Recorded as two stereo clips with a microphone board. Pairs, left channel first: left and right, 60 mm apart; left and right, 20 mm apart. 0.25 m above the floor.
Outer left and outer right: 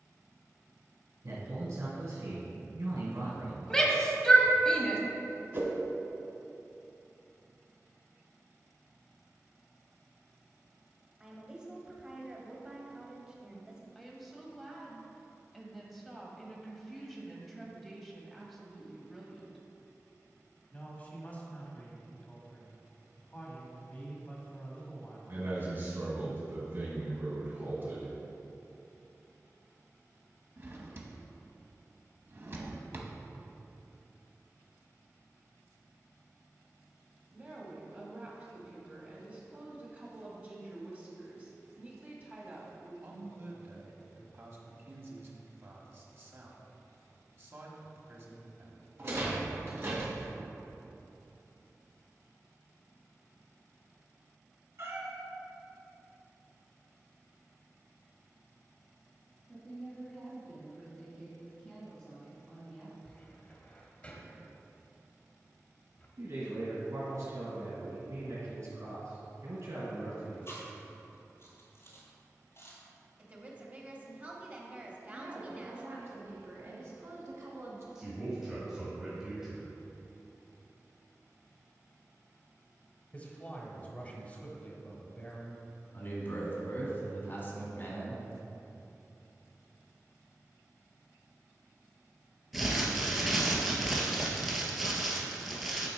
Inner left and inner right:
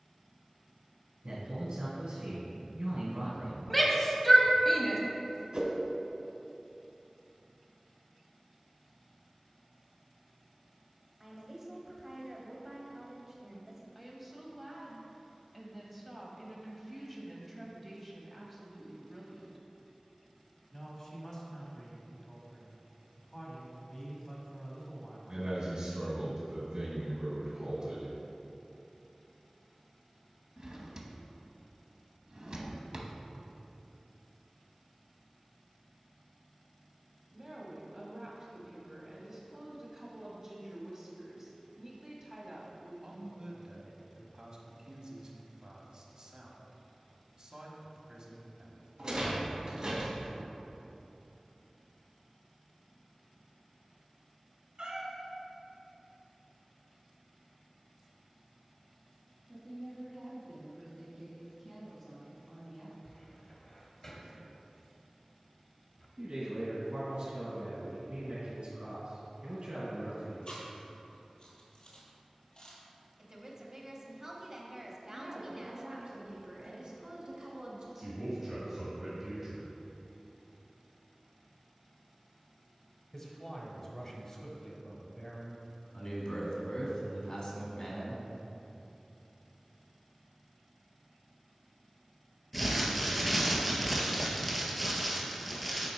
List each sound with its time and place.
1.2 s a man speaking: 60° right (ahead or behind), 2 m
3.7 s a shout: 10° left (ahead or behind), 1.3 m
5.5 s a whoosh: 45° right (ahead or behind), 1.3 m
11.2 s a woman speaking: 15° right (ahead or behind), 1.1 m
13.9 s a woman speaking: centre (ahead or behind), 1.2 m
20.7 s a man speaking: 25° left (ahead or behind), 1.5 m
25.3 s a man speaking: 40° right (ahead or behind), 2.5 m
30.6 s a drawer: 40° right (ahead or behind), 0.9 m
37.3 s a woman speaking: 30° right (ahead or behind), 1.7 m
43.0 s a man speaking: 45° right (ahead or behind), 1.3 m
49.0 s a rattle: 45° right (ahead or behind), 2.5 m
54.8 s a cat meowing: 60° right (ahead or behind), 1.6 m
59.5 s a woman speaking: 10° left (ahead or behind), 2 m
63.0 s a cupboard door: 25° left (ahead or behind), 1.0 m
66.2 s a man speaking: 60° right (ahead or behind), 2.5 m
70.5 s chewing: 45° left (ahead or behind), 1.8 m
73.2 s a woman speaking: 30° right (ahead or behind), 1.1 m
75.1 s a woman speaking: 50° right (ahead or behind), 1.9 m
78.0 s a man speaking: 10° right (ahead or behind), 1.6 m
83.1 s a man speaking: 25° left (ahead or behind), 1.1 m
85.9 s a man speaking: 35° left (ahead or behind), 2 m
92.5 s crumpling: 5° right (ahead or behind), 1.0 m